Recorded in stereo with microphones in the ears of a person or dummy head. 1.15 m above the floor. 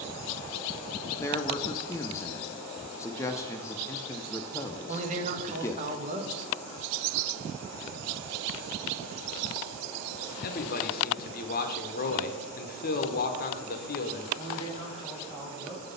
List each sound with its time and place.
1.2 s a man speaking: 20° left (ahead or behind), 0.6 m
4.9 s a man speaking: 35° right (ahead or behind), 1.0 m
10.4 s a man speaking: 40° left (ahead or behind), 0.7 m
14.4 s a man speaking: 30° right (ahead or behind), 3 m